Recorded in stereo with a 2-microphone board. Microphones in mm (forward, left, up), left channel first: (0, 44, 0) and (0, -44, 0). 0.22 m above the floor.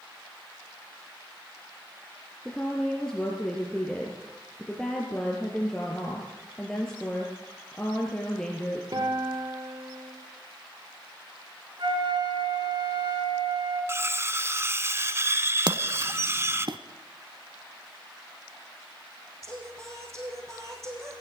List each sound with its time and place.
2.5 s a woman speaking: 10° left (ahead or behind), 3.5 m
8.9 s a guitar: 50° right (ahead or behind), 5 m
11.8 s a flute: 60° right (ahead or behind), 9.5 m
13.9 s cutlery clinking: 30° right (ahead or behind), 1.2 m
15.7 s a splash: 60° right (ahead or behind), 0.7 m
19.4 s singing: 35° right (ahead or behind), 5 m